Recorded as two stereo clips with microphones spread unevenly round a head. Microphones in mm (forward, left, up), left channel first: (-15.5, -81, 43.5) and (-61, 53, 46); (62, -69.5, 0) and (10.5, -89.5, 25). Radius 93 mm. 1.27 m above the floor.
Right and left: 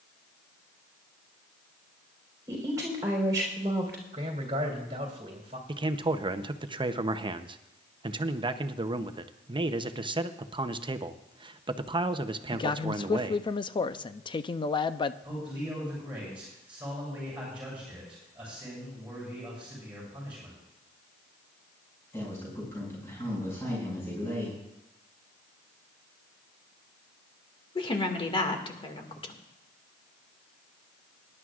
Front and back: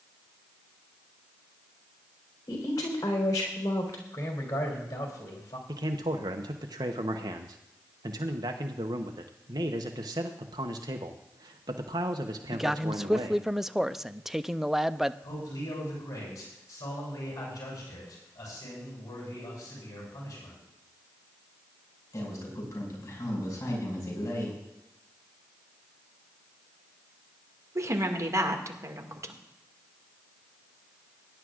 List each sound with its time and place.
2.5 s a woman speaking: 40° left, 3.5 m
4.1 s a man speaking: 50° left, 2.5 m
5.7 s a man speaking: 165° left, 0.8 m
12.5 s a man speaking: 40° right, 0.5 m
15.2 s a man speaking: 25° left, 7.5 m
22.1 s a man speaking: 5° left, 6 m
27.8 s a woman speaking: 125° right, 2 m